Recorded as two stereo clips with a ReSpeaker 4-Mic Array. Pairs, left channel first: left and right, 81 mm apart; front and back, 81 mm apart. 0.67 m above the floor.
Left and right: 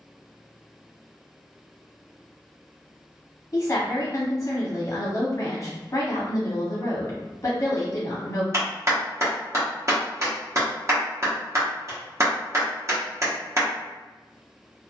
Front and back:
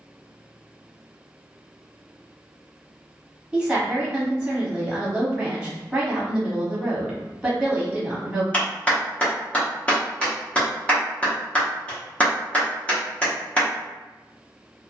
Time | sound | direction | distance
3.5 | a woman speaking | 100° left | 1.2 m
8.5 | a clap | 65° right | 1.1 m